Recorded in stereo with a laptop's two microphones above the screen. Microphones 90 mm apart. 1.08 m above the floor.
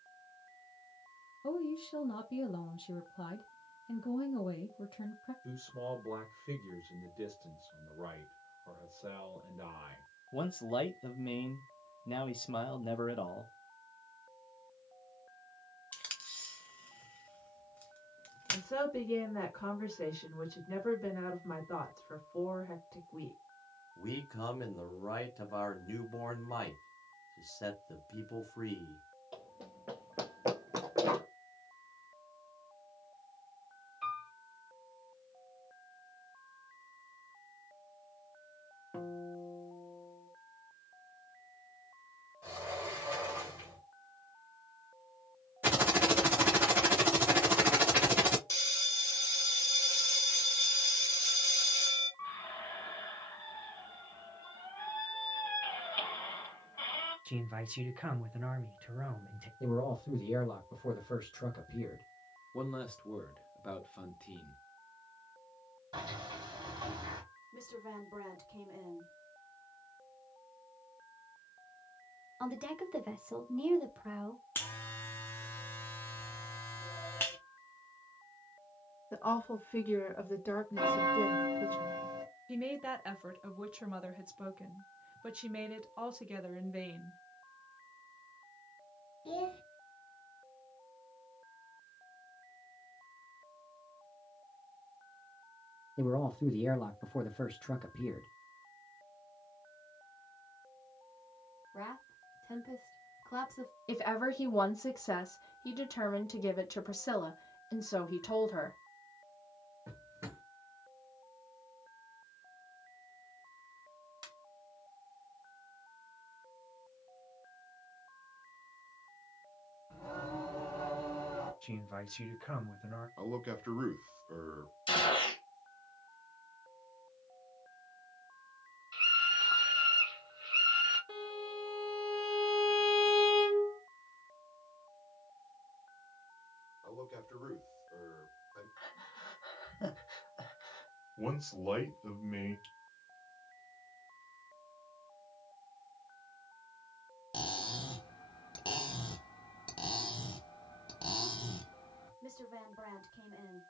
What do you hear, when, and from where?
1.4 s a woman speaking: 70° left (ahead or behind), 0.5 m
5.4 s a man speaking: 35° right (ahead or behind), 1.0 m
10.3 s a man speaking: 70° left (ahead or behind), 0.6 m
15.9 s tape being pulled: 20° left (ahead or behind), 0.7 m
18.5 s a woman speaking: 35° left (ahead or behind), 1.7 m
24.0 s a man speaking: 40° left (ahead or behind), 0.8 m
29.3 s running footsteps: 5° right (ahead or behind), 1.7 m; by 31.2 s 40° right (ahead or behind), 1.7 m
34.0 s a piano: centre (ahead or behind), 1.6 m
38.9 s a guitar: 20° left (ahead or behind), 0.7 m
42.4 s a sliding door: 25° right (ahead or behind), 1.9 m
45.6 s typing on a keyboard: 20° right (ahead or behind), 0.8 m
48.5 s a bell: 35° left (ahead or behind), 1.3 m
52.2 s a squeak: 35° left (ahead or behind), 1.5 m
57.2 s a man speaking: 15° right (ahead or behind), 0.6 m
59.6 s a man speaking: 55° left (ahead or behind), 1.0 m
62.5 s a man speaking: 15° left (ahead or behind), 0.8 m
65.9 s a sliding door: 60° right (ahead or behind), 1.5 m
67.5 s a woman speaking: 35° right (ahead or behind), 1.6 m
72.4 s a woman speaking: 10° right (ahead or behind), 0.7 m
74.5 s a buzzer: 25° left (ahead or behind), 0.6 m
79.1 s a woman speaking: 20° left (ahead or behind), 0.8 m
80.8 s a bell: 45° right (ahead or behind), 0.7 m
82.5 s a woman speaking: 10° right (ahead or behind), 0.6 m
89.2 s a child speaking: 75° left (ahead or behind), 0.7 m
96.0 s a man speaking: 10° left (ahead or behind), 0.6 m
101.7 s a woman speaking: 30° left (ahead or behind), 1.8 m
103.9 s a woman speaking: 40° left (ahead or behind), 0.8 m
109.9 s a drawer: 30° right (ahead or behind), 0.9 m
114.2 s a ringtone: 50° right (ahead or behind), 1.0 m
119.9 s singing: 30° left (ahead or behind), 1.9 m
121.6 s a man speaking: 10° left (ahead or behind), 0.7 m
123.2 s a man speaking: 15° right (ahead or behind), 0.7 m
124.9 s a gunshot: 65° left (ahead or behind), 0.9 m
128.9 s a scream: 50° right (ahead or behind), 1.2 m
131.1 s a violin: 65° right (ahead or behind), 1.1 m
136.8 s a man speaking: 15° left (ahead or behind), 1.6 m
138.8 s breathing: 50° left (ahead or behind), 0.6 m
141.2 s a man speaking: 5° left (ahead or behind), 1.2 m
142.6 s a finger snap: 10° left (ahead or behind), 1.0 m
147.3 s cutlery clinking: 65° left (ahead or behind), 0.7 m
152.2 s a woman speaking: 30° right (ahead or behind), 1.9 m